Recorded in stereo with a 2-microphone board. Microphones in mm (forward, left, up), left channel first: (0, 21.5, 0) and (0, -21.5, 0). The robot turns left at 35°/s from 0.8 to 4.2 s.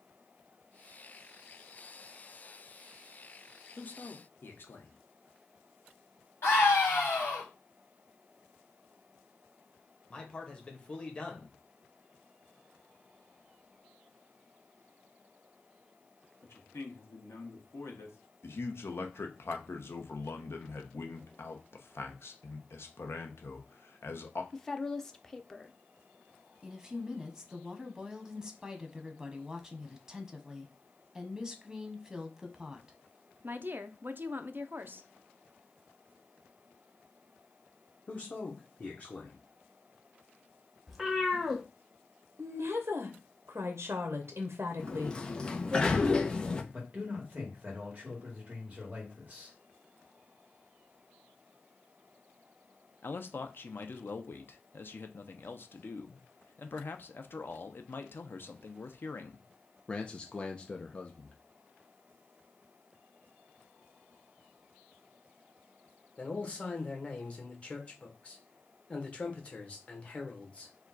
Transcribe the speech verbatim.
"Who so?" he exclaimed. "My part has been fully done." What you think has been done before this? The huge electric placards over London had winged out the facts in Esperanto as a Federalist paper. In a few minutes, the water boiled in spite of everybody watching it attentively, and Miss Green filled the pot. "My dear, what do you want with your horse?" "Who spoke?" he exclaimed. "Ow! Never!" cried Charlotte emphatically. But do not think that all children's dreams are like this. Alice thought she might as well wait, as she had nothing else to do, and perhaps, after all, it might tell her something worth hearing. Frances glanced at her husband. Then all signed their names in the church books, and the trumpeters and heralds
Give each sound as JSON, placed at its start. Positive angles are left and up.
{"t": 3.8, "sound": "a man speaking", "side_deg": 35, "distance_m": 0.9}
{"t": 6.4, "sound": "a scream", "side_deg": 60, "distance_m": 2.5}
{"t": 10.1, "sound": "a man speaking", "side_deg": 20, "distance_m": 1.2}
{"t": 16.4, "sound": "a man speaking", "side_deg": 80, "distance_m": 1.1}
{"t": 18.4, "sound": "a man speaking", "side_deg": 65, "distance_m": 0.8}
{"t": 24.5, "sound": "a woman speaking", "side_deg": 10, "distance_m": 0.6}
{"t": 26.6, "sound": "a woman speaking", "side_deg": -10, "distance_m": 0.8}
{"t": 33.4, "sound": "a woman speaking", "side_deg": -50, "distance_m": 0.5}
{"t": 38.1, "sound": "a man speaking", "side_deg": 30, "distance_m": 0.9}
{"t": 40.9, "sound": "a cat meowing", "side_deg": -5, "distance_m": 0.8}
{"t": 42.4, "sound": "a woman speaking", "side_deg": -75, "distance_m": 0.7}
{"t": 44.8, "sound": "a sliding door", "side_deg": 20, "distance_m": 0.6}
{"t": 46.7, "sound": "a man speaking", "side_deg": -35, "distance_m": 1.7}
{"t": 53.0, "sound": "a man speaking", "side_deg": 55, "distance_m": 0.6}
{"t": 59.9, "sound": "a man speaking", "side_deg": 25, "distance_m": 0.5}
{"t": 66.2, "sound": "a man speaking", "side_deg": 30, "distance_m": 1.1}